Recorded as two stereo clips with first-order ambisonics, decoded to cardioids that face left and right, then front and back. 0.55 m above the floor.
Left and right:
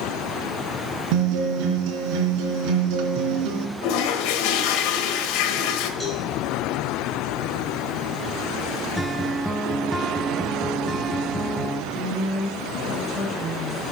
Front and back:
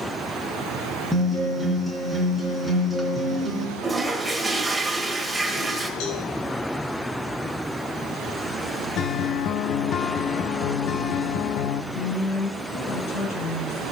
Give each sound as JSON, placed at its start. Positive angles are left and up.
{"t": 1.1, "sound": "a guitar", "azimuth_deg": -90, "distance_m": 2.5}
{"t": 3.8, "sound": "a toilet flushing", "azimuth_deg": 95, "distance_m": 1.7}
{"t": 6.0, "sound": "a cowbell", "azimuth_deg": 0, "distance_m": 4.5}
{"t": 9.0, "sound": "a guitar", "azimuth_deg": 0, "distance_m": 0.8}
{"t": 11.9, "sound": "a woman speaking", "azimuth_deg": 25, "distance_m": 5.5}